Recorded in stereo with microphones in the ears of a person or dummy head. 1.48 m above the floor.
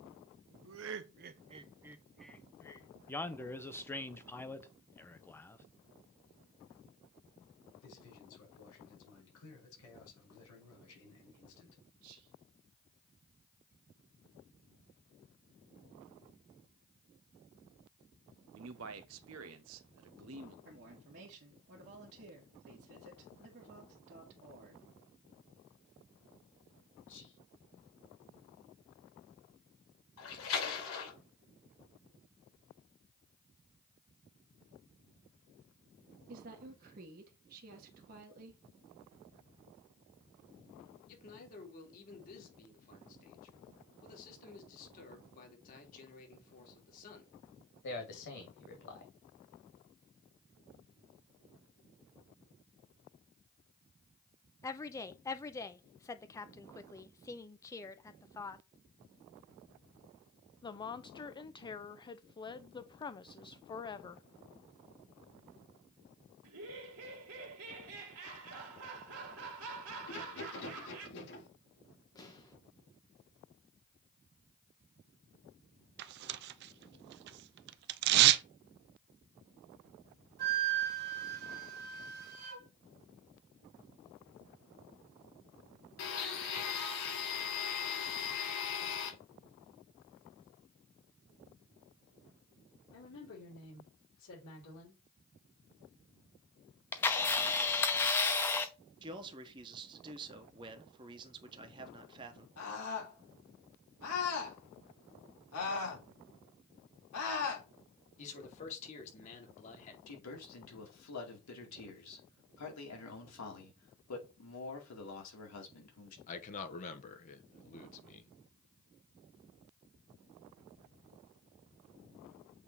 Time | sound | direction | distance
0.6 | laughter | 75° right (ahead or behind) | 0.8 m
3.1 | a man speaking | 10° left (ahead or behind) | 0.7 m
7.8 | a man speaking | 85° left | 5 m
12.0 | whispering | 85° right | 2 m
18.5 | a man speaking | 70° right (ahead or behind) | 1.0 m
20.6 | a woman speaking | 65° right (ahead or behind) | 1.7 m
27.1 | whispering | 65° left (ahead or behind) | 1.3 m
30.2 | a splash | 80° left | 6 m
36.3 | a woman speaking | 50° right (ahead or behind) | 1.3 m
41.1 | a man speaking | 40° left (ahead or behind) | 2.5 m
47.8 | a man speaking | 60° left (ahead or behind) | 2.0 m
54.6 | a woman speaking | 15° left (ahead or behind) | 0.6 m
60.6 | a woman speaking | 25° left (ahead or behind) | 0.6 m
66.4 | laughter | 85° right | 1.9 m
70.1 | a rattle | 65° left (ahead or behind) | 5 m
72.2 | an explosion | 20° left (ahead or behind) | 1.2 m
76.0 | tearing paper | 60° right (ahead or behind) | 0.7 m
80.4 | a flute | 50° right (ahead or behind) | 1.3 m
86.0 | a blender | 75° left (ahead or behind) | 2.5 m
92.9 | a woman speaking | 75° left (ahead or behind) | 4.5 m
96.9 | a camera shutter | 10° left (ahead or behind) | 0.8 m
99.0 | a man speaking | 30° right (ahead or behind) | 1.3 m
102.6 | a scream | 85° left | 3.5 m
108.2 | a man speaking | 35° left (ahead or behind) | 2 m
110.1 | a man speaking | 85° left | 2.5 m
116.3 | a man speaking | 40° left (ahead or behind) | 1.2 m